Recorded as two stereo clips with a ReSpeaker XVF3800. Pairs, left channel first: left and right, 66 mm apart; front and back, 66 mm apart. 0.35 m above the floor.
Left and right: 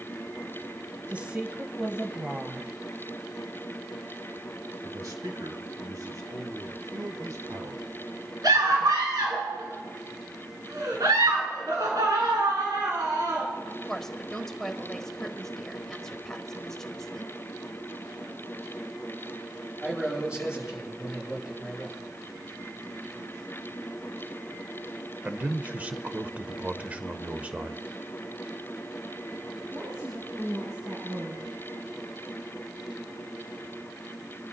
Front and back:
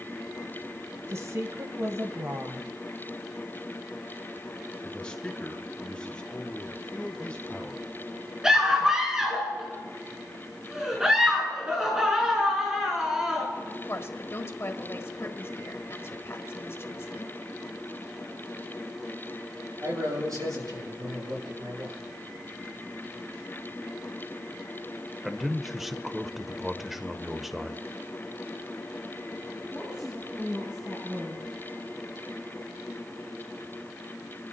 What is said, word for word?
The secret was abroad. If a speaker uses only a few of his powers, of course, but don't spoil the lace curtains, dear, answered Patsy mischievously. I rose, hesitated when I looked at my watch. And didn't you sit close to the partition on your side? Let's just pronounce that word.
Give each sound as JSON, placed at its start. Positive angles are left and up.
{"t": 1.1, "sound": "a woman speaking", "azimuth_deg": -160, "distance_m": 1.5}
{"t": 4.8, "sound": "a man speaking", "azimuth_deg": -75, "distance_m": 2.0}
{"t": 8.4, "sound": "a scream", "azimuth_deg": -100, "distance_m": 4.0}
{"t": 13.7, "sound": "a woman speaking", "azimuth_deg": 10, "distance_m": 1.6}
{"t": 19.8, "sound": "a man speaking", "azimuth_deg": -165, "distance_m": 7.5}
{"t": 25.2, "sound": "a man speaking", "azimuth_deg": -100, "distance_m": 0.8}
{"t": 29.7, "sound": "a woman speaking", "azimuth_deg": -100, "distance_m": 6.5}